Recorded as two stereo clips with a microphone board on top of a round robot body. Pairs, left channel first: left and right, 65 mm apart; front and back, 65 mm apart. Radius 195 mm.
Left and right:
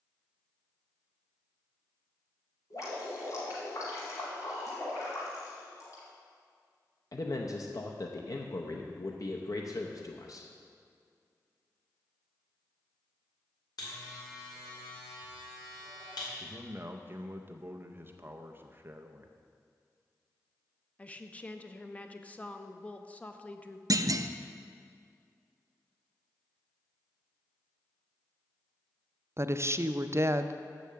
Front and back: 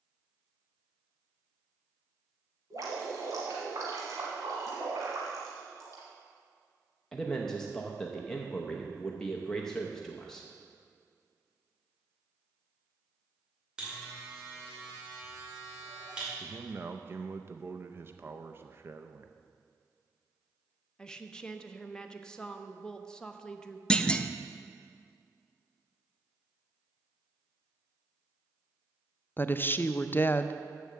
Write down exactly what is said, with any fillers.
Edmonds thought that the inquiry would be of great service to us. To him now Gimlet devoted his powers of shadowing. As she chanted her magic song, the bolt softly drew But if she were dead,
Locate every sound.
2.7 s dripping: 135° left, 1.3 m
7.1 s a man speaking: 80° left, 0.9 m
13.8 s a buzzer: 105° left, 2.5 m
16.4 s a man speaking: 135° right, 0.7 m
21.0 s a woman speaking: 60° left, 0.9 m
23.9 s a clunk: 75° right, 0.6 m
29.4 s a woman speaking: 55° right, 0.6 m